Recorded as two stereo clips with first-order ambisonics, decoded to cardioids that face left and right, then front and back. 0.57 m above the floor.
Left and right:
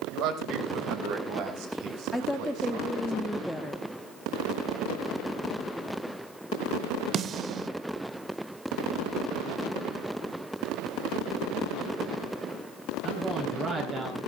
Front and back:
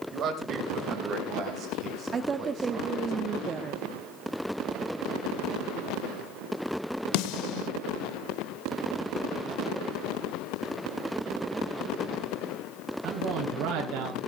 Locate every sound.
0.1 s a man speaking: 125° right, 3 m
2.1 s a woman speaking: 165° left, 0.7 m
7.1 s a snare drum: 25° right, 0.7 m
13.0 s a man speaking: 155° right, 3 m